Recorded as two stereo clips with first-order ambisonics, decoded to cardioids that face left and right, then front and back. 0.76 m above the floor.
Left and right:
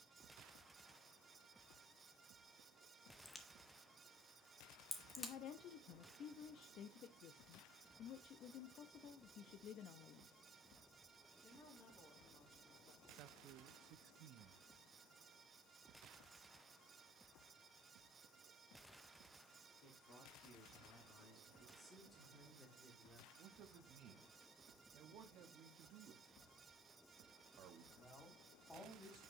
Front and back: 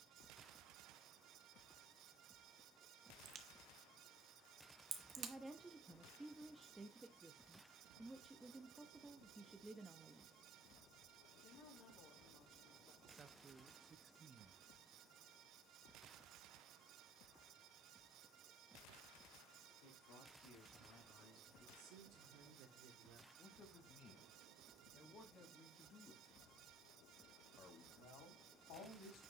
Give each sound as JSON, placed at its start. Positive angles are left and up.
{"t": 3.2, "sound": "a crack", "azimuth_deg": 155, "distance_m": 1.0}
{"t": 5.2, "sound": "a woman speaking", "azimuth_deg": 100, "distance_m": 0.5}
{"t": 11.3, "sound": "a woman speaking", "azimuth_deg": 35, "distance_m": 5.0}
{"t": 13.2, "sound": "a man speaking", "azimuth_deg": -115, "distance_m": 0.6}
{"t": 19.8, "sound": "a man speaking", "azimuth_deg": 25, "distance_m": 5.0}
{"t": 21.8, "sound": "a man speaking", "azimuth_deg": 170, "distance_m": 2.0}
{"t": 23.4, "sound": "a man speaking", "azimuth_deg": -60, "distance_m": 1.1}
{"t": 27.9, "sound": "a man speaking", "azimuth_deg": 10, "distance_m": 5.0}